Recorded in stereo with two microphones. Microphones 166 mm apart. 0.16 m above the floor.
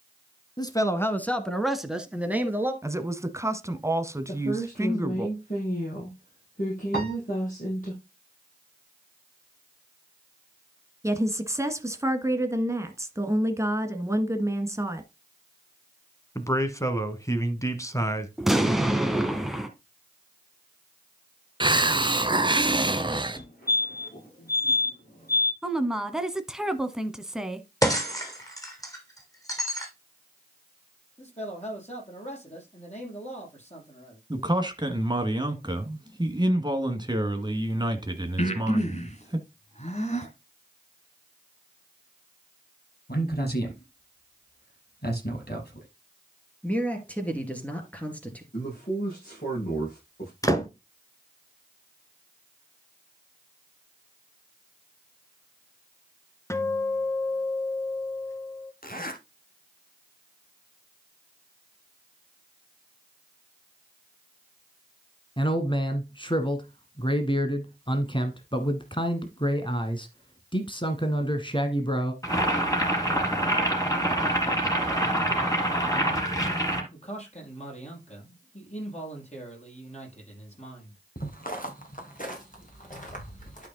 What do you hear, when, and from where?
0.6 s a man speaking: 25° left (ahead or behind), 1.2 m; by 2.7 s 15° right (ahead or behind), 2.0 m
2.8 s a woman speaking: 20° right (ahead or behind), 1.0 m
4.3 s a woman speaking: 50° left (ahead or behind), 5 m
6.9 s a piano: 65° left (ahead or behind), 9 m
11.0 s a woman speaking: 20° right (ahead or behind), 1.6 m
16.4 s a man speaking: 20° left (ahead or behind), 1.3 m
18.4 s an explosion: centre (ahead or behind), 1.6 m
21.6 s a hiss: 30° right (ahead or behind), 0.6 m
23.4 s a fire alarm: 65° left (ahead or behind), 6 m
25.6 s a woman speaking: 5° right (ahead or behind), 1.1 m
27.8 s breaking glass: 20° left (ahead or behind), 3 m
31.2 s a man speaking: 40° left (ahead or behind), 6 m
34.3 s a man speaking: 25° right (ahead or behind), 1.7 m
38.4 s breathing: 40° left (ahead or behind), 1.9 m
43.1 s a man speaking: 70° left (ahead or behind), 5.5 m
46.6 s a man speaking: 10° left (ahead or behind), 3 m
48.5 s a man speaking: 60° left (ahead or behind), 7 m
50.4 s a door slam: 20° left (ahead or behind), 1.3 m
56.5 s a guitar: 15° left (ahead or behind), 0.7 m
58.8 s a zipper: 60° left (ahead or behind), 2.5 m
65.4 s a man speaking: 30° left (ahead or behind), 1.3 m
72.2 s boiling: 20° left (ahead or behind), 4 m
76.9 s a man speaking: 40° left (ahead or behind), 5.5 m
81.2 s footsteps: 60° left (ahead or behind), 3 m; by 83.7 s 50° left (ahead or behind), 5 m